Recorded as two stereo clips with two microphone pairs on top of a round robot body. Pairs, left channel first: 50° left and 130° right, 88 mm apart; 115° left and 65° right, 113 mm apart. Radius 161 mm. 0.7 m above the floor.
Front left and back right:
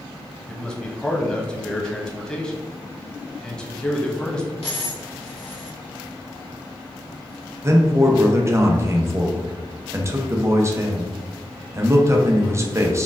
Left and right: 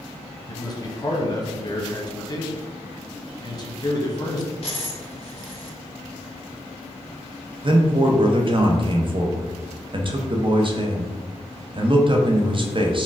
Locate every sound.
0.5 s a man speaking: 120° left, 1.2 m
4.6 s a dropped coin: 70° left, 0.8 m
7.6 s a man speaking: 85° right, 0.8 m